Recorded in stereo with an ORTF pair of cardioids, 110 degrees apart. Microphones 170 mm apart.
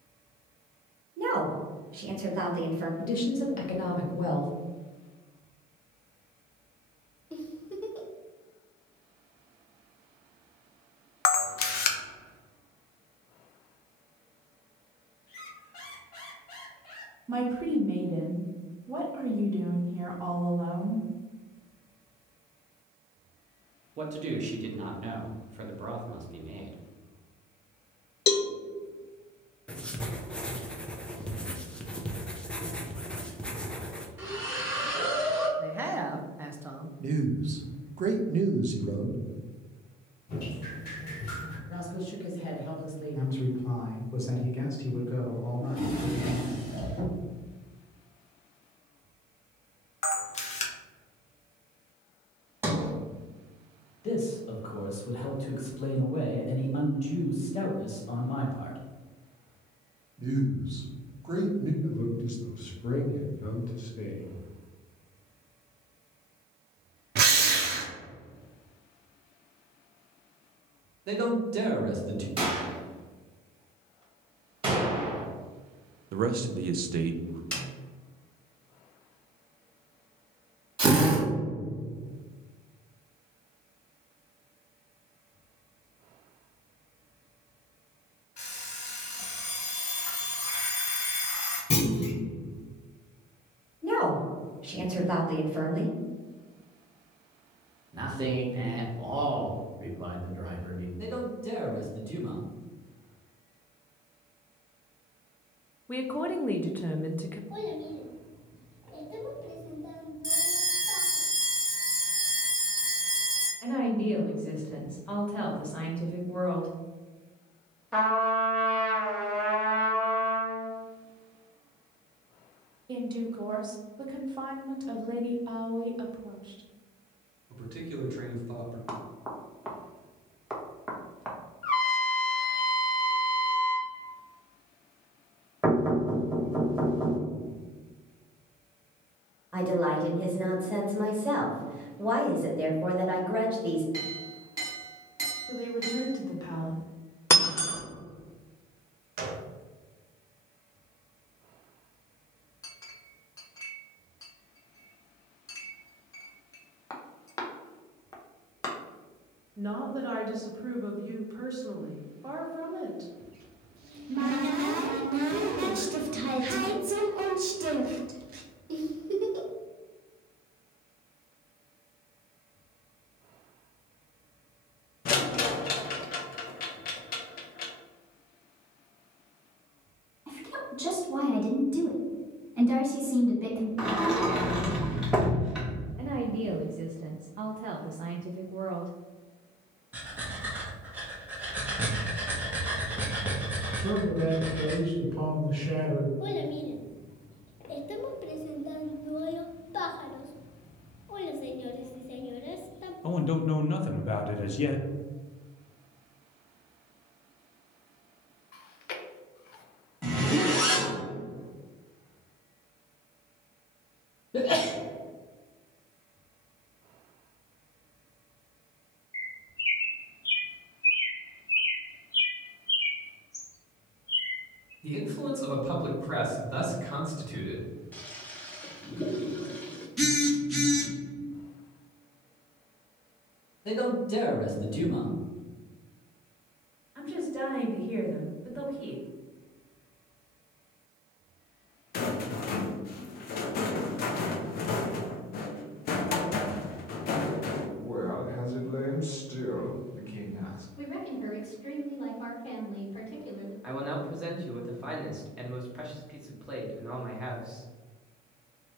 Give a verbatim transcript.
No, she answered loudly and firmly. Conditions of economic wealth. My pretty maiden, what are you doing here all alone? What to do she did not know, for the broth must be made. They have? Asked Tom. News. Great news, he wrote. Rasmus shook his head helplessly. Tom's reply was that he guessed he would go all night. This, of course, would help to explain away any undue stoutness on my part. News. Great news. It looked as though spring had come to stay. They don't dare arrest the two. The rest of the estate. No, she answered loudly and firmly. Nothing at all, replied the driver. They don't dare arrest the Duma. We accordingly determined to... Hola, miren. Estamos presentando an ideal existence, I'll tell the scientific world. In due course, the confinement of Lady Aoi approached. A particular train of thought. I delight in his nonsense myself. Why is it, therefore, that I grudge these... So they returned to the palace. Not that I disapprove of you personally. Far from it. Mana, Stift halten. Heizung und Stift. Just why I didn't do it. And Darcy seemed a bit... An ideal existence, I'll tell the scientific world. Further adaptation upon the shadow. Hola, miren. Estamos presentando a los pájaros. Hola, señores y señoras. Owen don't know nothing about it as yet. The influence of a public press thus constituted. They don't dare arrest the Duma. I'm just dying to hear them, but they'll keep. Well, has it lain still? The king asked. We reckon her extremely like our family, particularly. I will now present you with the finest and most precious piece of plate in all my house.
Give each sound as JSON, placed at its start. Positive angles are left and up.
{"t": 1.2, "sound": "a woman speaking", "azimuth_deg": -60, "distance_m": 1.3}
{"t": 3.0, "sound": "a woman speaking", "azimuth_deg": 55, "distance_m": 1.2}
{"t": 7.3, "sound": "a giggle", "azimuth_deg": 10, "distance_m": 0.7}
{"t": 11.2, "sound": "a camera shutter", "azimuth_deg": 65, "distance_m": 0.6}
{"t": 15.3, "sound": "a squeak", "azimuth_deg": 60, "distance_m": 1.3}
{"t": 17.3, "sound": "a woman speaking", "azimuth_deg": -20, "distance_m": 0.8}
{"t": 24.0, "sound": "a man speaking", "azimuth_deg": -45, "distance_m": 1.0}
{"t": 28.3, "sound": "a cowbell", "azimuth_deg": 65, "distance_m": 0.8}
{"t": 29.7, "sound": "writing", "azimuth_deg": 5, "distance_m": 0.6}
{"t": 34.2, "sound": "a splash", "azimuth_deg": -15, "distance_m": 1.8}
{"t": 35.6, "sound": "a man speaking", "azimuth_deg": -15, "distance_m": 0.6}
{"t": 37.0, "sound": "a man speaking", "azimuth_deg": -45, "distance_m": 0.7}
{"t": 40.3, "sound": "dripping", "azimuth_deg": 70, "distance_m": 1.9}
{"t": 41.7, "sound": "a woman speaking", "azimuth_deg": 65, "distance_m": 1.8}
{"t": 43.1, "sound": "a man speaking", "azimuth_deg": 15, "distance_m": 1.3}
{"t": 45.6, "sound": "a drawer", "azimuth_deg": 55, "distance_m": 1.5}
{"t": 50.0, "sound": "a camera shutter", "azimuth_deg": 40, "distance_m": 0.8}
{"t": 52.6, "sound": "a sliding door", "azimuth_deg": -15, "distance_m": 0.8}
{"t": 54.0, "sound": "a man speaking", "azimuth_deg": 40, "distance_m": 1.4}
{"t": 60.2, "sound": "a man speaking", "azimuth_deg": -20, "distance_m": 1.2}
{"t": 61.8, "sound": "a man speaking", "azimuth_deg": 50, "distance_m": 1.0}
{"t": 67.2, "sound": "a drill", "azimuth_deg": -65, "distance_m": 1.0}
{"t": 71.1, "sound": "a man speaking", "azimuth_deg": -65, "distance_m": 1.1}
{"t": 72.4, "sound": "a gunshot", "azimuth_deg": -30, "distance_m": 1.4}
{"t": 76.1, "sound": "a man speaking", "azimuth_deg": -60, "distance_m": 0.5}
{"t": 77.5, "sound": "a snare drum", "azimuth_deg": 5, "distance_m": 1.6}
{"t": 80.8, "sound": "a drill", "azimuth_deg": -30, "distance_m": 1.5}
{"t": 88.4, "sound": "an alarm clock", "azimuth_deg": 40, "distance_m": 1.5}
{"t": 91.7, "sound": "a clunk", "azimuth_deg": 35, "distance_m": 1.4}
{"t": 93.8, "sound": "a woman speaking", "azimuth_deg": -5, "distance_m": 1.8}
{"t": 97.9, "sound": "a man speaking", "azimuth_deg": -25, "distance_m": 1.1}
{"t": 101.0, "sound": "a man speaking", "azimuth_deg": -15, "distance_m": 1.9}
{"t": 105.9, "sound": "a woman speaking", "azimuth_deg": 10, "distance_m": 0.5}
{"t": 107.5, "sound": "a child speaking", "azimuth_deg": -10, "distance_m": 1.9}
{"t": 110.2, "sound": "a bell", "azimuth_deg": -20, "distance_m": 1.8}
{"t": 113.6, "sound": "a woman speaking", "azimuth_deg": 5, "distance_m": 1.5}
{"t": 117.9, "sound": "a trumpet", "azimuth_deg": 0, "distance_m": 1.2}
{"t": 122.9, "sound": "a woman speaking", "azimuth_deg": -25, "distance_m": 0.9}
{"t": 127.5, "sound": "a man speaking", "azimuth_deg": -65, "distance_m": 1.1}
{"t": 128.9, "sound": "knocking", "azimuth_deg": -5, "distance_m": 0.9}
{"t": 131.6, "sound": "a trumpet", "azimuth_deg": 50, "distance_m": 0.7}
{"t": 135.6, "sound": "knocking", "azimuth_deg": -10, "distance_m": 1.7}
{"t": 139.5, "sound": "a woman speaking", "azimuth_deg": -10, "distance_m": 1.7}
{"t": 143.9, "sound": "a clink", "azimuth_deg": -20, "distance_m": 1.6}
{"t": 145.5, "sound": "a woman speaking", "azimuth_deg": 20, "distance_m": 1.3}
{"t": 147.3, "sound": "breaking glass", "azimuth_deg": 15, "distance_m": 1.4}
{"t": 149.2, "sound": "a gunshot", "azimuth_deg": -60, "distance_m": 0.7}
{"t": 152.6, "sound": "a clink", "azimuth_deg": 20, "distance_m": 0.8}
{"t": 159.6, "sound": "a woman speaking", "azimuth_deg": -20, "distance_m": 1.1}
{"t": 163.2, "sound": "a cupboard door", "azimuth_deg": -60, "distance_m": 0.7}
{"t": 168.7, "sound": "a giggle", "azimuth_deg": -50, "distance_m": 1.2}
{"t": 175.1, "sound": "a rattle", "azimuth_deg": 55, "distance_m": 0.7}
{"t": 180.3, "sound": "a woman speaking", "azimuth_deg": -10, "distance_m": 2.0}
{"t": 183.8, "sound": "a sliding door", "azimuth_deg": -5, "distance_m": 1.1}
{"t": 186.0, "sound": "a woman speaking", "azimuth_deg": -45, "distance_m": 0.5}
{"t": 189.9, "sound": "breathing", "azimuth_deg": -10, "distance_m": 1.0}
{"t": 193.8, "sound": "a man speaking", "azimuth_deg": -15, "distance_m": 1.8}
{"t": 196.2, "sound": "a child speaking", "azimuth_deg": 45, "distance_m": 0.7}
{"t": 203.0, "sound": "a man speaking", "azimuth_deg": 40, "distance_m": 0.6}
{"t": 208.5, "sound": "chewing", "azimuth_deg": 65, "distance_m": 0.5}
{"t": 210.0, "sound": "a zipper", "azimuth_deg": 0, "distance_m": 1.6}
{"t": 214.3, "sound": "a sneeze", "azimuth_deg": 30, "distance_m": 0.7}
{"t": 219.1, "sound": "a bird", "azimuth_deg": 20, "distance_m": 0.7}
{"t": 224.8, "sound": "a man speaking", "azimuth_deg": -15, "distance_m": 1.8}
{"t": 227.9, "sound": "a toilet flushing", "azimuth_deg": 10, "distance_m": 0.6}
{"t": 230.0, "sound": "a phone buzzing", "azimuth_deg": 0, "distance_m": 1.2}
{"t": 233.7, "sound": "a man speaking", "azimuth_deg": 60, "distance_m": 1.7}
{"t": 236.9, "sound": "a woman speaking", "azimuth_deg": -10, "distance_m": 1.8}
{"t": 241.9, "sound": "a rattle", "azimuth_deg": 65, "distance_m": 0.6}
{"t": 247.8, "sound": "a man speaking", "azimuth_deg": 10, "distance_m": 1.4}
{"t": 250.8, "sound": "a woman speaking", "azimuth_deg": 35, "distance_m": 1.3}
{"t": 253.6, "sound": "a man speaking", "azimuth_deg": -5, "distance_m": 1.3}